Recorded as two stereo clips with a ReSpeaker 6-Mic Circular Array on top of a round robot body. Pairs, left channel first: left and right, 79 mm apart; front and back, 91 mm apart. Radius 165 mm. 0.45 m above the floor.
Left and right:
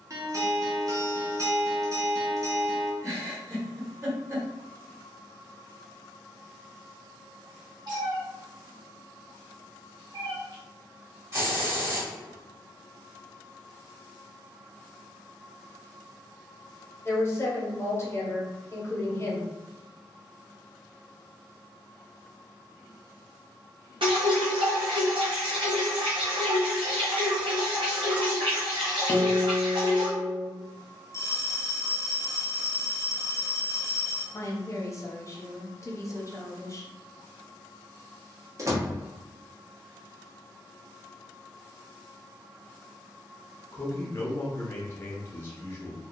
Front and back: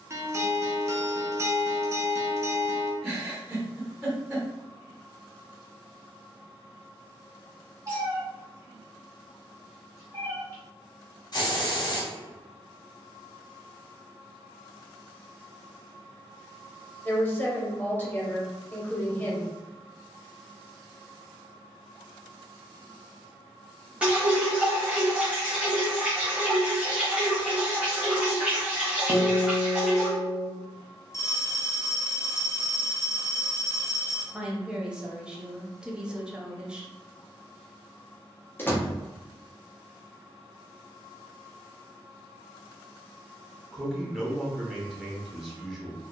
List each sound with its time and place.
0.1 s a guitar: 125° right, 0.8 m
3.0 s a giggle: 110° right, 1.7 m
7.9 s a cat meowing: 125° right, 1.4 m
11.3 s a hiss: 35° right, 1.4 m
17.1 s a woman speaking: 60° left, 1.1 m
24.0 s dripping: 100° right, 0.8 m
29.1 s a guitar: 105° left, 0.8 m
31.1 s a bell: 50° left, 0.7 m
34.3 s a woman speaking: 105° left, 0.8 m
38.6 s a door slam: 60° right, 1.0 m
43.7 s a man speaking: 85° left, 0.8 m